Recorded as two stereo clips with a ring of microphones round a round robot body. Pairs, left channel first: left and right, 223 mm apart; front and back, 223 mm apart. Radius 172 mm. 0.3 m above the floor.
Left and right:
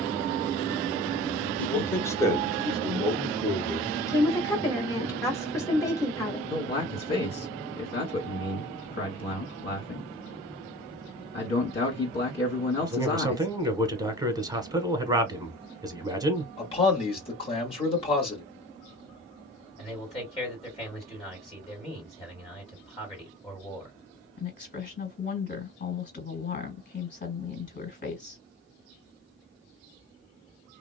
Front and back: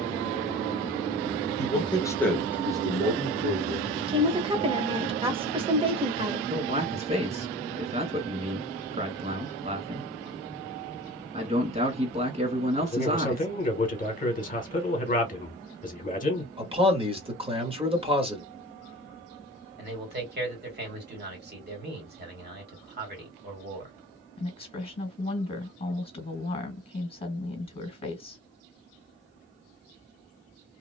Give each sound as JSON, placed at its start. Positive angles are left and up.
{"t": 1.6, "sound": "a man speaking", "azimuth_deg": 10, "distance_m": 1.2}
{"t": 4.0, "sound": "a woman speaking", "azimuth_deg": 150, "distance_m": 0.9}
{"t": 6.5, "sound": "a man speaking", "azimuth_deg": 125, "distance_m": 1.9}
{"t": 12.8, "sound": "a man speaking", "azimuth_deg": -25, "distance_m": 1.1}
{"t": 16.6, "sound": "a man speaking", "azimuth_deg": 135, "distance_m": 1.2}
{"t": 19.8, "sound": "a man speaking", "azimuth_deg": 150, "distance_m": 2.0}
{"t": 24.4, "sound": "a woman speaking", "azimuth_deg": 55, "distance_m": 1.6}